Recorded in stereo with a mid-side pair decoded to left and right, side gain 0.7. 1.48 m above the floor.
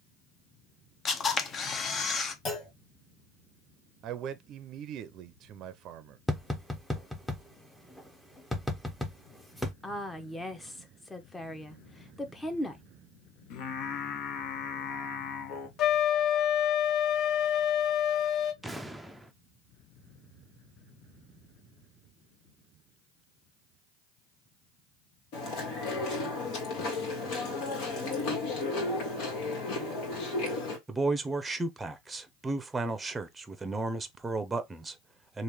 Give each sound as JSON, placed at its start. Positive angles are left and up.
{"t": 1.1, "sound": "a camera shutter", "azimuth_deg": 35, "distance_m": 0.7}
{"t": 2.5, "sound": "a clunk", "azimuth_deg": 35, "distance_m": 1.1}
{"t": 4.0, "sound": "a man speaking", "azimuth_deg": -50, "distance_m": 0.5}
{"t": 6.3, "sound": "tapping", "azimuth_deg": 5, "distance_m": 0.8}
{"t": 9.8, "sound": "a woman speaking", "azimuth_deg": 15, "distance_m": 0.9}
{"t": 13.5, "sound": "singing", "azimuth_deg": 60, "distance_m": 0.8}
{"t": 15.8, "sound": "a flute", "azimuth_deg": 50, "distance_m": 0.6}
{"t": 18.6, "sound": "an explosion", "azimuth_deg": -5, "distance_m": 0.5}
{"t": 25.3, "sound": "chewing", "azimuth_deg": 65, "distance_m": 1.6}
{"t": 30.9, "sound": "a man speaking", "azimuth_deg": -15, "distance_m": 0.7}